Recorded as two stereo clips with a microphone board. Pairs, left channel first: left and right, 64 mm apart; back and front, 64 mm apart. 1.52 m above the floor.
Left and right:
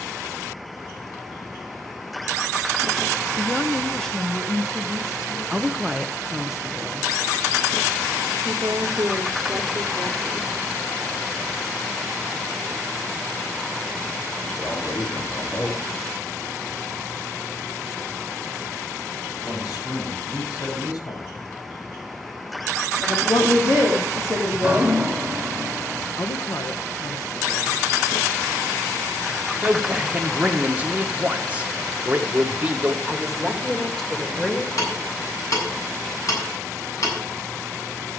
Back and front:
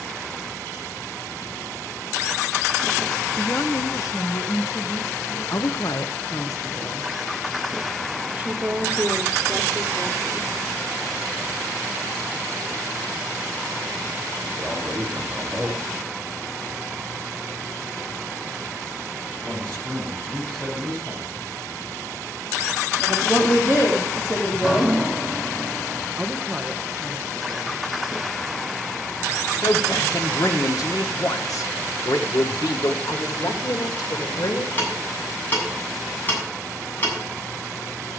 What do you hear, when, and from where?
3.4 s a woman speaking: 140° left, 0.6 m; by 5.4 s 175° right, 1.9 m
5.5 s a woman speaking: 170° right, 0.8 m
8.3 s a woman speaking: 60° right, 0.8 m
14.6 s a man speaking: 60° left, 3 m
19.4 s a man speaking: 110° left, 6.5 m
23.0 s a woman speaking: 130° left, 3 m
24.5 s dripping: 85° right, 1.3 m
26.2 s a woman speaking: 75° left, 1.0 m
29.6 s a man speaking: 160° right, 1.5 m
33.1 s a woman speaking: straight behind, 2 m
34.8 s ticking: 120° left, 7.5 m